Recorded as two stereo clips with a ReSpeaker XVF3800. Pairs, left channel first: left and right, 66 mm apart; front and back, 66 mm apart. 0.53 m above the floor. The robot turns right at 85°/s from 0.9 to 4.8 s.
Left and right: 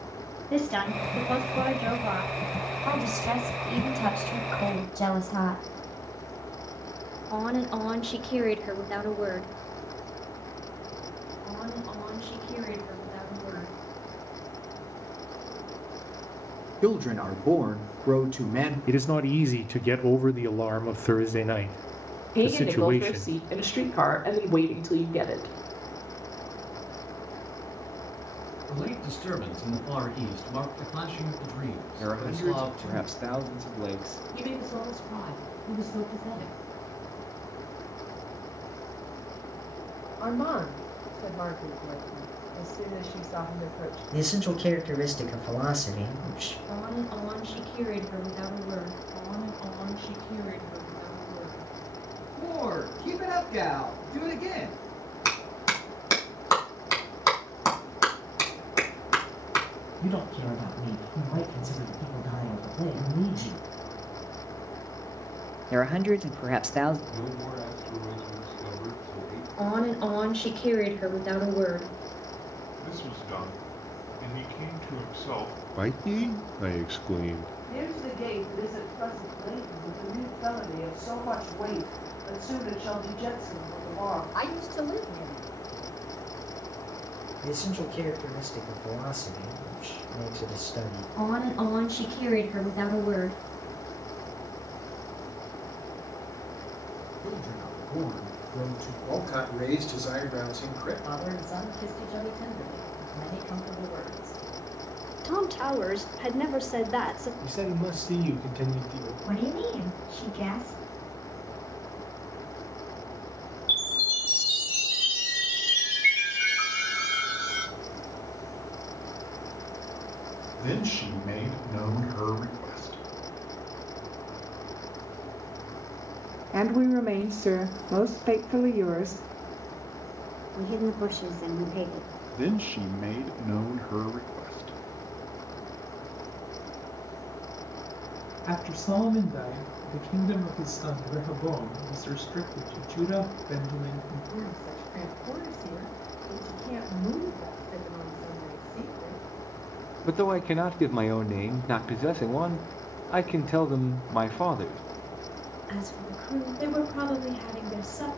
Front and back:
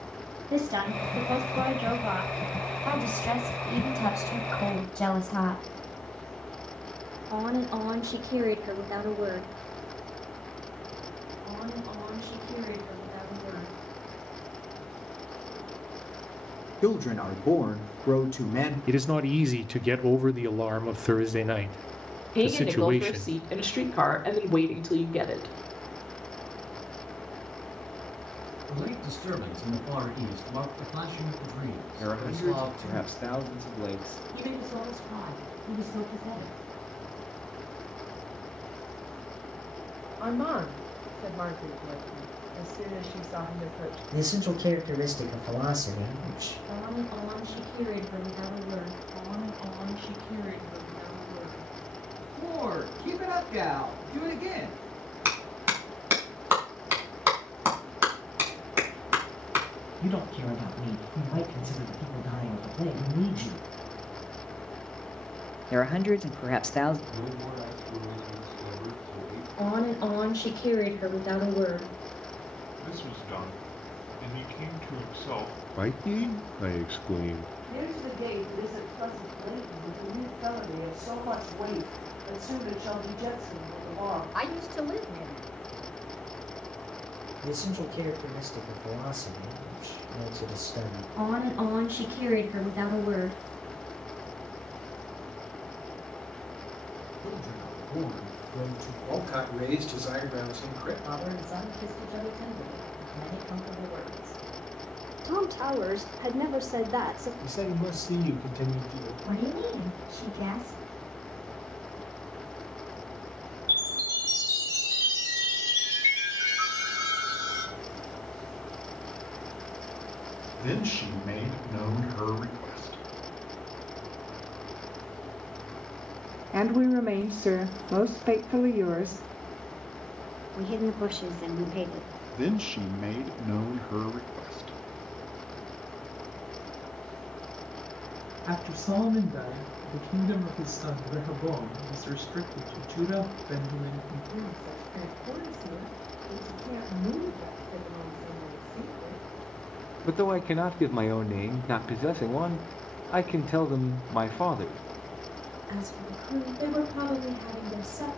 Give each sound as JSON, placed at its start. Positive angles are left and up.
{"t": 0.5, "sound": "a woman speaking", "azimuth_deg": 165, "distance_m": 3.0}
{"t": 2.9, "sound": "a woman speaking", "azimuth_deg": -90, "distance_m": 3.5}
{"t": 7.3, "sound": "a woman speaking", "azimuth_deg": 180, "distance_m": 1.1}
{"t": 11.4, "sound": "a woman speaking", "azimuth_deg": 145, "distance_m": 5.0}
{"t": 16.8, "sound": "a man speaking", "azimuth_deg": -30, "distance_m": 1.0}
{"t": 18.9, "sound": "a man speaking", "azimuth_deg": 100, "distance_m": 0.7}
{"t": 22.4, "sound": "a woman speaking", "azimuth_deg": 65, "distance_m": 1.5}
{"t": 28.7, "sound": "a man speaking", "azimuth_deg": 155, "distance_m": 5.5}
{"t": 32.0, "sound": "a man speaking", "azimuth_deg": -30, "distance_m": 1.2}
{"t": 34.3, "sound": "a woman speaking", "azimuth_deg": 130, "distance_m": 6.0}
{"t": 40.2, "sound": "a woman speaking", "azimuth_deg": 105, "distance_m": 2.5}
{"t": 44.1, "sound": "a man speaking", "azimuth_deg": -175, "distance_m": 2.5}
{"t": 46.7, "sound": "a woman speaking", "azimuth_deg": 180, "distance_m": 2.5}
{"t": 49.1, "sound": "a woman speaking", "azimuth_deg": 105, "distance_m": 3.5}
{"t": 52.4, "sound": "a woman speaking", "azimuth_deg": 120, "distance_m": 4.5}
{"t": 55.2, "sound": "a clap", "azimuth_deg": 120, "distance_m": 5.5}
{"t": 60.0, "sound": "a man speaking", "azimuth_deg": 70, "distance_m": 3.5}
{"t": 65.7, "sound": "a man speaking", "azimuth_deg": -50, "distance_m": 0.6}
{"t": 67.1, "sound": "a man speaking", "azimuth_deg": 150, "distance_m": 4.0}
{"t": 69.6, "sound": "a woman speaking", "azimuth_deg": 25, "distance_m": 2.5}
{"t": 72.8, "sound": "a man speaking", "azimuth_deg": 60, "distance_m": 3.5}
{"t": 75.8, "sound": "a man speaking", "azimuth_deg": 15, "distance_m": 0.6}
{"t": 77.7, "sound": "a woman speaking", "azimuth_deg": 160, "distance_m": 2.5}
{"t": 84.3, "sound": "a woman speaking", "azimuth_deg": 95, "distance_m": 1.6}
{"t": 87.4, "sound": "a man speaking", "azimuth_deg": 150, "distance_m": 8.0}
{"t": 91.2, "sound": "a woman speaking", "azimuth_deg": 120, "distance_m": 3.5}
{"t": 97.2, "sound": "a man speaking", "azimuth_deg": 45, "distance_m": 3.5}
{"t": 99.0, "sound": "a man speaking", "azimuth_deg": 110, "distance_m": 5.0}
{"t": 101.0, "sound": "a man speaking", "azimuth_deg": 135, "distance_m": 3.0}
{"t": 105.2, "sound": "a woman speaking", "azimuth_deg": 180, "distance_m": 1.5}
{"t": 107.4, "sound": "a man speaking", "azimuth_deg": -20, "distance_m": 1.4}
{"t": 109.2, "sound": "a woman speaking", "azimuth_deg": 160, "distance_m": 6.0}
{"t": 113.7, "sound": "a chime", "azimuth_deg": 145, "distance_m": 6.5}
{"t": 120.6, "sound": "a man speaking", "azimuth_deg": 60, "distance_m": 4.0}
{"t": 126.5, "sound": "a woman speaking", "azimuth_deg": -125, "distance_m": 0.9}
{"t": 130.6, "sound": "a woman speaking", "azimuth_deg": -105, "distance_m": 1.0}
{"t": 132.3, "sound": "a man speaking", "azimuth_deg": -110, "distance_m": 0.8}
{"t": 138.4, "sound": "a woman speaking", "azimuth_deg": 125, "distance_m": 5.5}
{"t": 144.3, "sound": "a woman speaking", "azimuth_deg": 170, "distance_m": 1.8}
{"t": 150.0, "sound": "a man speaking", "azimuth_deg": 40, "distance_m": 0.9}
{"t": 155.7, "sound": "a woman speaking", "azimuth_deg": 175, "distance_m": 3.0}